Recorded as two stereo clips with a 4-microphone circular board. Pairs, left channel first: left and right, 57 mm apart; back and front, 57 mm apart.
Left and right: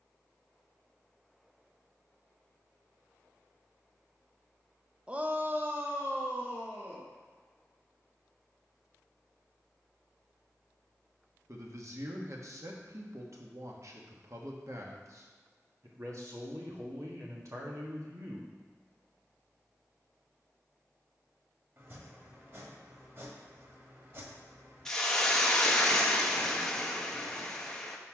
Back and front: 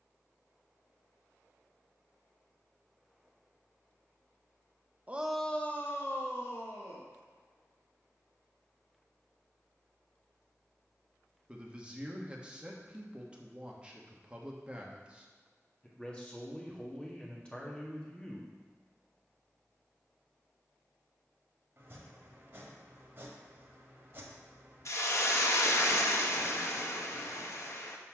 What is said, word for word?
Oh! For the vizier had set people to watch at the public baths. It rests solely, wholly, and entirely with you.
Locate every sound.
5.1 s a shout: 30° right, 0.6 m; by 7.1 s 150° right, 2 m
11.5 s a man speaking: 70° right, 1.1 m
15.8 s a man speaking: 110° right, 1.6 m
21.8 s chopping: 45° right, 1.4 m
24.9 s a hiss: 170° left, 0.8 m